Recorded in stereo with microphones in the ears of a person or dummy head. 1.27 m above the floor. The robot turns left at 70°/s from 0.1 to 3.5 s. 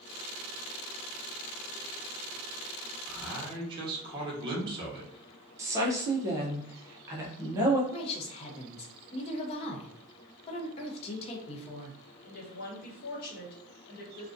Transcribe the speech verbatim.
I just caught a glimpse of it. Precisely then, and at no... Gracious heavens, neither have I. What on earth do you take me for? And if one be fortunate, and if the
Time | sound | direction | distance
3.0 | a man speaking | straight ahead | 1.0 m
5.6 | a woman speaking | 20° right (ahead or behind) | 0.5 m
7.9 | a woman speaking | 35° left (ahead or behind) | 0.6 m
12.2 | a woman speaking | 50° left (ahead or behind) | 1.0 m